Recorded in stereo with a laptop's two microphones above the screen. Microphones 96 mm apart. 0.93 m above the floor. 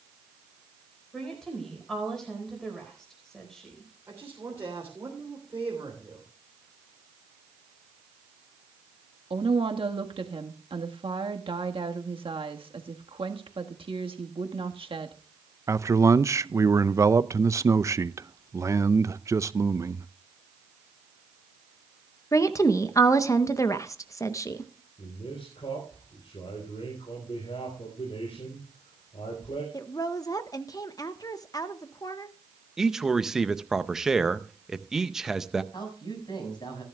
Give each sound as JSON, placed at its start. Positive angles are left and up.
{"t": 1.1, "sound": "a woman speaking", "side_deg": 5, "distance_m": 4.5}
{"t": 4.1, "sound": "a man speaking", "side_deg": -25, "distance_m": 3.0}
{"t": 9.3, "sound": "a woman speaking", "side_deg": -65, "distance_m": 1.5}
{"t": 15.7, "sound": "a man speaking", "side_deg": -30, "distance_m": 0.5}
{"t": 22.3, "sound": "a woman speaking", "side_deg": 35, "distance_m": 0.8}
{"t": 25.0, "sound": "a man speaking", "side_deg": 75, "distance_m": 3.5}
{"t": 29.7, "sound": "a woman speaking", "side_deg": 40, "distance_m": 1.0}
{"t": 32.8, "sound": "a man speaking", "side_deg": -5, "distance_m": 0.5}
{"t": 35.7, "sound": "a man speaking", "side_deg": 50, "distance_m": 5.5}